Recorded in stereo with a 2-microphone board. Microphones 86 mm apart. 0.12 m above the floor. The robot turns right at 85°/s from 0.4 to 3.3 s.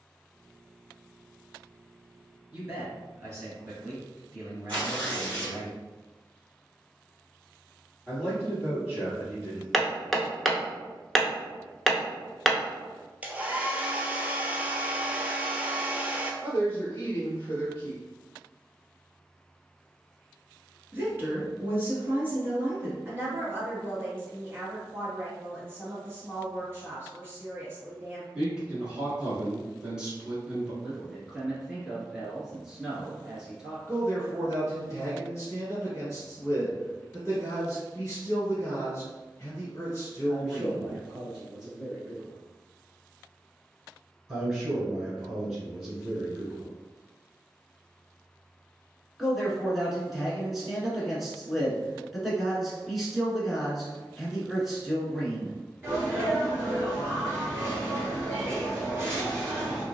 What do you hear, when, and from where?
2.5 s a man speaking: 155° right, 1.6 m; by 5.7 s 90° right, 1.6 m
4.7 s tearing paper: 15° left (ahead or behind), 1.8 m
8.1 s a man speaking: 15° right (ahead or behind), 2.0 m
9.7 s hammering: centre (ahead or behind), 0.6 m
13.2 s a hair dryer: 20° right (ahead or behind), 0.5 m
16.4 s a woman speaking: 25° left (ahead or behind), 1.5 m
20.9 s a woman speaking: 25° right (ahead or behind), 1.5 m
23.1 s a woman speaking: 25° right (ahead or behind), 1.9 m
28.4 s a man speaking: 10° right (ahead or behind), 1.2 m
30.8 s a man speaking: 5° right (ahead or behind), 1.4 m
33.9 s a man speaking: 35° left (ahead or behind), 1.8 m
40.3 s a man speaking: centre (ahead or behind), 1.4 m
44.3 s a man speaking: 5° right (ahead or behind), 1.5 m
49.2 s a man speaking: centre (ahead or behind), 1.1 m
55.8 s a sneeze: 25° right (ahead or behind), 1.5 m